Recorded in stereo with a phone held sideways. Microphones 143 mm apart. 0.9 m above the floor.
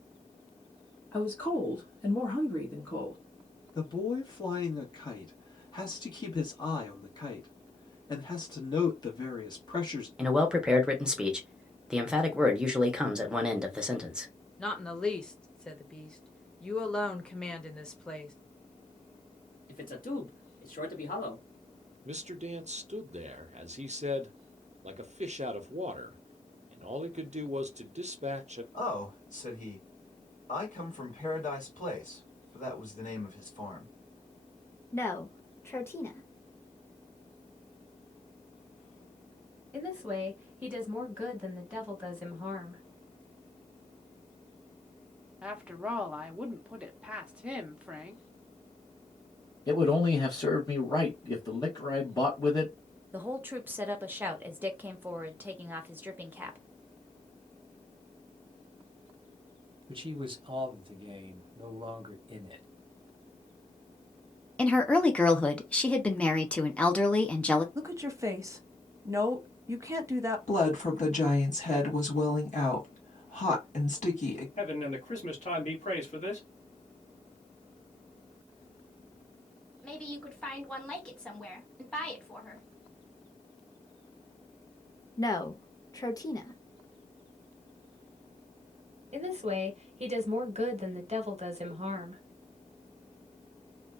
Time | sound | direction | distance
1.1 | a woman speaking | 15° left (ahead or behind) | 1.2 m
3.8 | a man speaking | 30° left (ahead or behind) | 1.1 m
10.2 | a man speaking | 5° right (ahead or behind) | 0.6 m
14.6 | a woman speaking | 5° left (ahead or behind) | 0.6 m
19.7 | a man speaking | 75° left (ahead or behind) | 1.2 m
22.1 | a man speaking | 55° right (ahead or behind) | 0.5 m
28.7 | a man speaking | 60° left (ahead or behind) | 1.6 m
34.9 | a woman speaking | 15° left (ahead or behind) | 0.6 m
39.7 | a woman speaking | 10° right (ahead or behind) | 0.9 m
45.4 | a woman speaking | 10° right (ahead or behind) | 0.6 m
49.7 | a man speaking | 25° left (ahead or behind) | 0.9 m
53.1 | a woman speaking | 15° right (ahead or behind) | 0.6 m
59.9 | a man speaking | 35° right (ahead or behind) | 0.7 m
64.6 | a woman speaking | 10° left (ahead or behind) | 0.6 m
67.8 | a woman speaking | 20° right (ahead or behind) | 0.6 m
70.5 | a woman speaking | 60° left (ahead or behind) | 1.4 m
74.6 | a man speaking | 55° left (ahead or behind) | 1.2 m
79.8 | a woman speaking | 5° left (ahead or behind) | 1.2 m
85.2 | a woman speaking | 25° left (ahead or behind) | 0.6 m
89.1 | a woman speaking | 50° right (ahead or behind) | 0.8 m